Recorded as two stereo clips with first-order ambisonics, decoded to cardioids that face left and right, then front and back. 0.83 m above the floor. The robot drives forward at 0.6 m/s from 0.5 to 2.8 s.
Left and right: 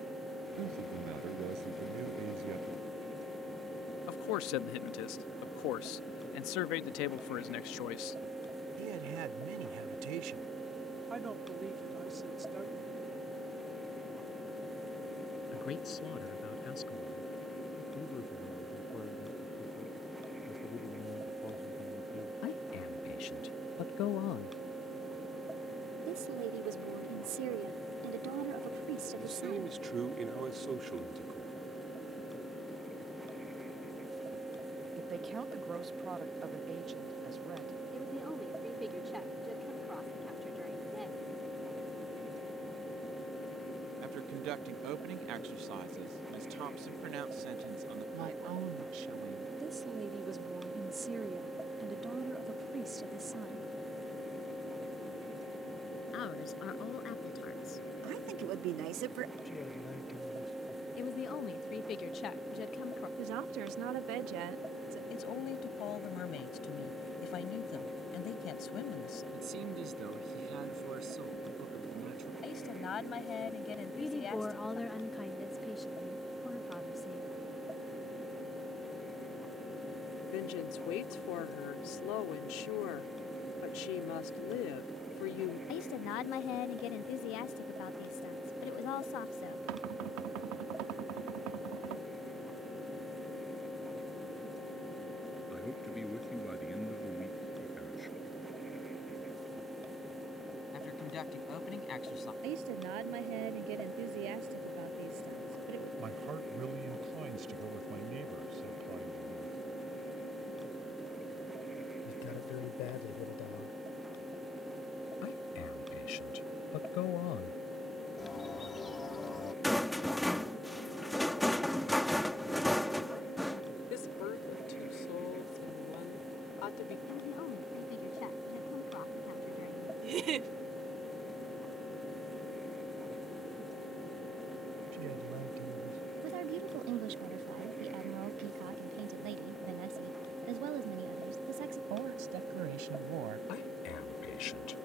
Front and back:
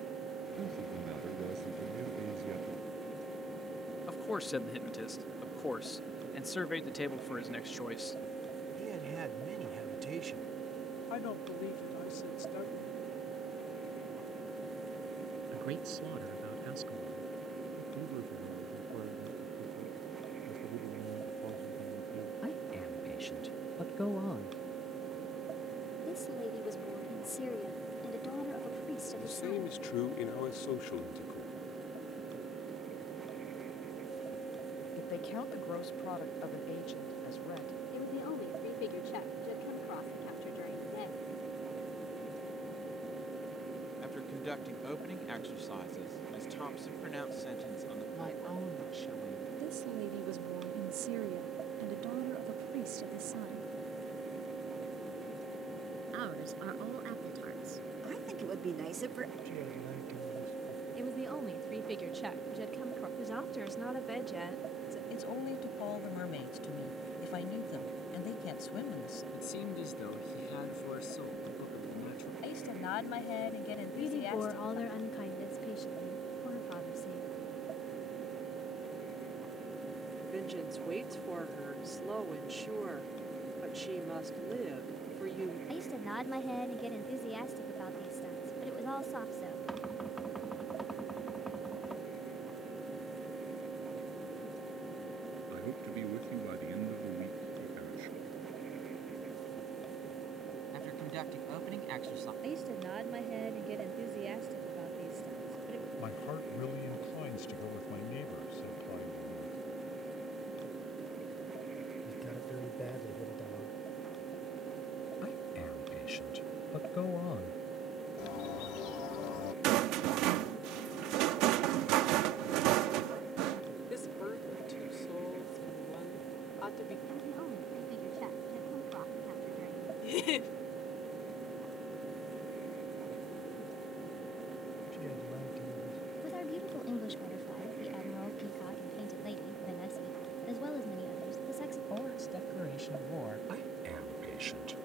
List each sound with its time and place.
0.6 s a man speaking: 130° right
4.1 s a man speaking: 80° left
8.8 s a man speaking: 115° right
11.1 s a woman speaking: 15° right
15.5 s a man speaking: 145° left
17.8 s a man speaking: 155° left
22.4 s a man speaking: 90° left
26.1 s a woman speaking: 80° right
29.2 s a man speaking: 25° right
35.0 s a woman speaking: 30° right
37.9 s a woman speaking: straight ahead
44.0 s a woman speaking: 95° right
48.1 s a woman speaking: 105° right
49.6 s a woman speaking: 165° right
56.1 s a woman speaking: 145° left
58.0 s a woman speaking: 115° right
59.5 s a man speaking: 165° left
61.0 s a woman speaking: 115° left
63.2 s a woman speaking: 95° right
65.1 s a woman speaking: 45° left
69.3 s a man speaking: 35° right
72.4 s a woman speaking: 30° left
73.8 s a woman speaking: 20° left
80.3 s a woman speaking: 105° left
85.7 s a woman speaking: 95° left
89.7 s knocking: 100° right
95.5 s a man speaking: 175° left
100.7 s a woman speaking: 150° left
102.4 s a woman speaking: 115° right
106.0 s a man speaking: 30° right
112.0 s a man speaking: 90° left
115.2 s a man speaking: 65° left
118.2 s a bird: 20° left
119.6 s a rattle: 175° left
123.9 s a woman speaking: 75° left
127.1 s a woman speaking: 125° left
130.0 s a giggle: 35° right
134.9 s a man speaking: 80° right
136.2 s a woman speaking: 80° right
141.9 s a man speaking: 85° right
143.5 s a man speaking: 125° left